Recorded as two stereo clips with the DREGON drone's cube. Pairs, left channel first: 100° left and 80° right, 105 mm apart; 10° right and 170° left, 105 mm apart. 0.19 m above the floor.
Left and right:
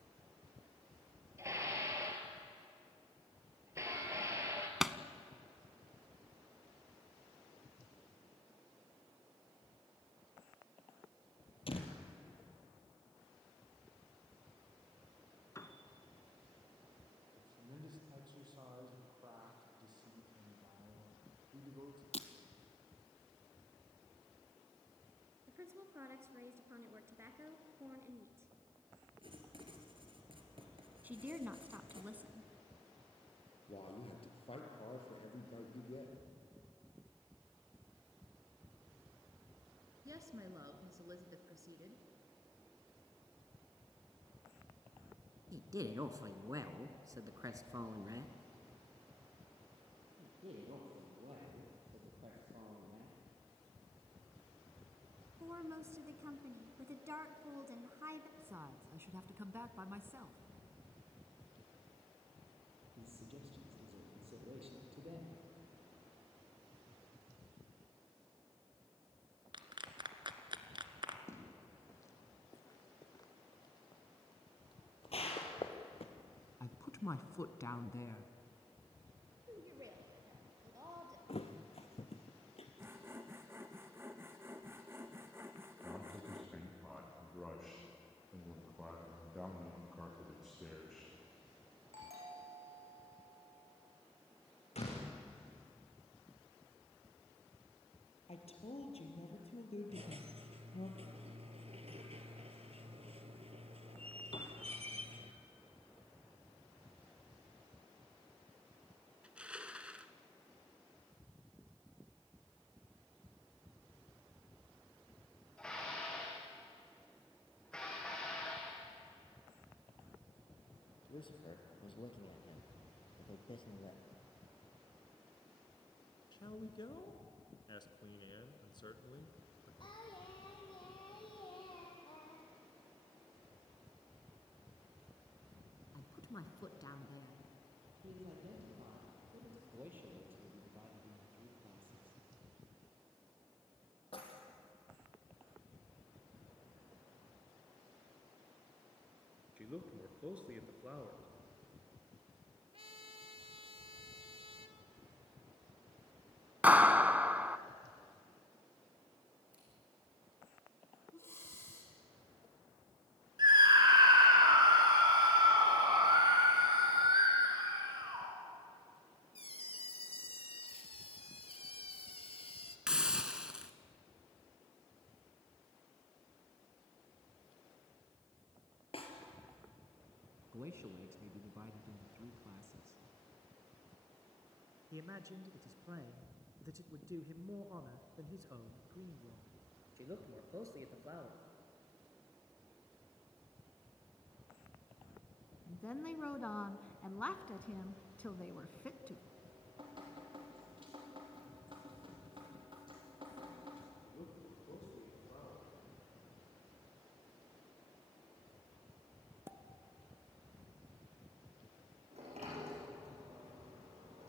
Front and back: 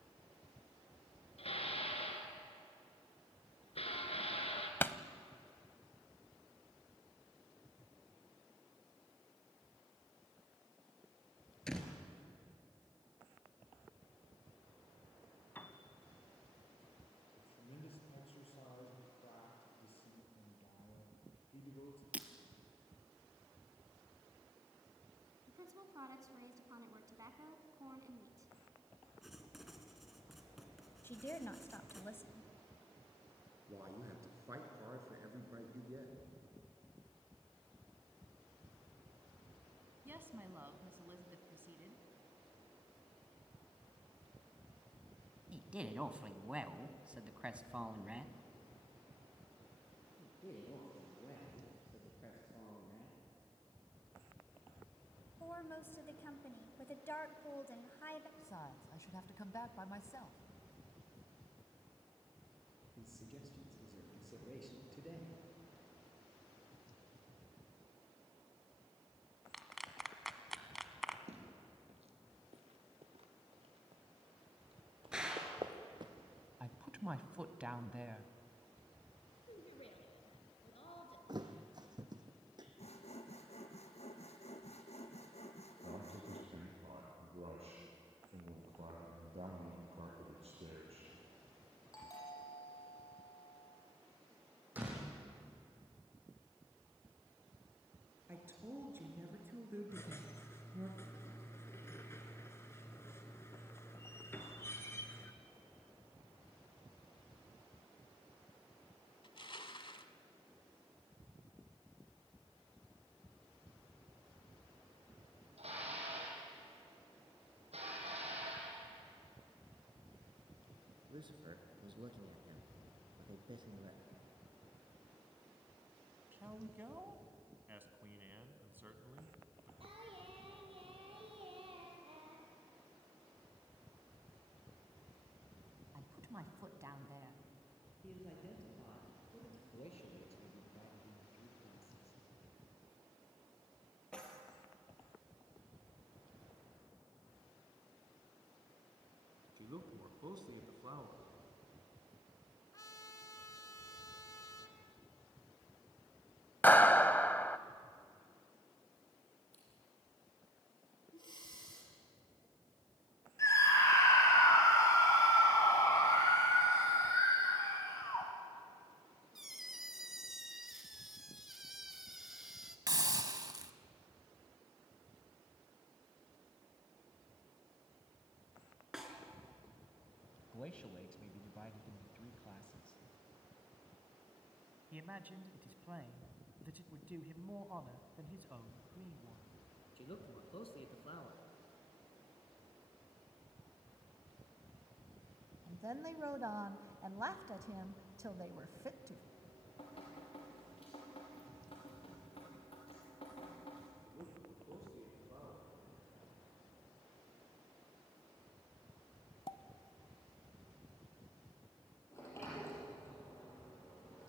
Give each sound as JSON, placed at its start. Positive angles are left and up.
{"t": 1.4, "sound": "dishes clattering", "azimuth_deg": -15, "distance_m": 2.5}
{"t": 4.8, "sound": "a pop", "azimuth_deg": 0, "distance_m": 0.9}
{"t": 11.7, "sound": "a door slam", "azimuth_deg": 70, "distance_m": 3.0}
{"t": 15.6, "sound": "a piano", "azimuth_deg": 50, "distance_m": 1.6}
{"t": 17.4, "sound": "a man speaking", "azimuth_deg": -30, "distance_m": 5.0}
{"t": 22.1, "sound": "breaking glass", "azimuth_deg": 95, "distance_m": 1.4}
{"t": 25.5, "sound": "a woman speaking", "azimuth_deg": -140, "distance_m": 2.0}
{"t": 29.2, "sound": "writing", "azimuth_deg": -105, "distance_m": 3.0}
{"t": 31.0, "sound": "a woman speaking", "azimuth_deg": -30, "distance_m": 1.4}
{"t": 33.7, "sound": "a man speaking", "azimuth_deg": 110, "distance_m": 4.0}
{"t": 40.0, "sound": "a woman speaking", "azimuth_deg": -125, "distance_m": 1.9}
{"t": 45.5, "sound": "a man speaking", "azimuth_deg": -115, "distance_m": 1.5}
{"t": 50.2, "sound": "a man speaking", "azimuth_deg": -75, "distance_m": 4.0}
{"t": 55.4, "sound": "a woman speaking", "azimuth_deg": -55, "distance_m": 1.3}
{"t": 58.4, "sound": "a woman speaking", "azimuth_deg": -35, "distance_m": 1.2}
{"t": 63.0, "sound": "a man speaking", "azimuth_deg": -100, "distance_m": 6.0}
{"t": 69.5, "sound": "a clap", "azimuth_deg": -100, "distance_m": 1.4}
{"t": 71.3, "sound": "footsteps", "azimuth_deg": 165, "distance_m": 3.5}
{"t": 75.1, "sound": "a gunshot", "azimuth_deg": 85, "distance_m": 3.0}
{"t": 76.6, "sound": "a woman speaking", "azimuth_deg": 100, "distance_m": 1.1}
{"t": 79.5, "sound": "a woman speaking", "azimuth_deg": -20, "distance_m": 3.0}
{"t": 81.3, "sound": "a thud", "azimuth_deg": 120, "distance_m": 2.0}
{"t": 82.8, "sound": "sawing", "azimuth_deg": -10, "distance_m": 2.0}
{"t": 85.8, "sound": "a man speaking", "azimuth_deg": -165, "distance_m": 5.5}
{"t": 91.9, "sound": "a doorbell", "azimuth_deg": -70, "distance_m": 9.5}
{"t": 94.8, "sound": "a door slam", "azimuth_deg": 95, "distance_m": 7.0}
{"t": 98.3, "sound": "a woman speaking", "azimuth_deg": 105, "distance_m": 3.0}
{"t": 99.9, "sound": "a squeak", "azimuth_deg": -75, "distance_m": 1.9}
{"t": 104.3, "sound": "a piano", "azimuth_deg": 60, "distance_m": 2.5}
{"t": 109.2, "sound": "crushing", "azimuth_deg": -5, "distance_m": 1.0}
{"t": 115.6, "sound": "dishes clattering", "azimuth_deg": -175, "distance_m": 6.0}
{"t": 121.1, "sound": "a man speaking", "azimuth_deg": 135, "distance_m": 2.5}
{"t": 126.3, "sound": "a man speaking", "azimuth_deg": 105, "distance_m": 1.7}
{"t": 129.8, "sound": "singing", "azimuth_deg": 140, "distance_m": 4.0}
{"t": 135.9, "sound": "a woman speaking", "azimuth_deg": 125, "distance_m": 2.0}
{"t": 138.0, "sound": "a man speaking", "azimuth_deg": -90, "distance_m": 5.5}
{"t": 139.7, "sound": "a man speaking", "azimuth_deg": -10, "distance_m": 4.0}
{"t": 144.1, "sound": "keys jangling", "azimuth_deg": 70, "distance_m": 4.0}
{"t": 149.6, "sound": "a man speaking", "azimuth_deg": -155, "distance_m": 2.5}
{"t": 152.7, "sound": "a trumpet", "azimuth_deg": -65, "distance_m": 1.7}
{"t": 156.6, "sound": "a clap", "azimuth_deg": -45, "distance_m": 0.8}
{"t": 159.5, "sound": "scissors", "azimuth_deg": 0, "distance_m": 7.0}
{"t": 161.1, "sound": "breathing", "azimuth_deg": 35, "distance_m": 4.0}
{"t": 163.4, "sound": "a scream", "azimuth_deg": -60, "distance_m": 2.5}
{"t": 169.3, "sound": "a squeak", "azimuth_deg": 85, "distance_m": 1.6}
{"t": 172.9, "sound": "a hiss", "azimuth_deg": -160, "distance_m": 1.1}
{"t": 178.9, "sound": "a snare drum", "azimuth_deg": 85, "distance_m": 3.5}
{"t": 180.5, "sound": "a man speaking", "azimuth_deg": -80, "distance_m": 1.2}
{"t": 184.9, "sound": "a man speaking", "azimuth_deg": -120, "distance_m": 1.3}
{"t": 190.0, "sound": "a man speaking", "azimuth_deg": -25, "distance_m": 2.5}
{"t": 195.7, "sound": "a woman speaking", "azimuth_deg": 160, "distance_m": 1.0}
{"t": 199.3, "sound": "dripping", "azimuth_deg": -40, "distance_m": 6.0}
{"t": 204.0, "sound": "a man speaking", "azimuth_deg": 110, "distance_m": 7.5}
{"t": 209.5, "sound": "a pop", "azimuth_deg": -20, "distance_m": 1.1}
{"t": 212.1, "sound": "a sliding door", "azimuth_deg": -75, "distance_m": 7.5}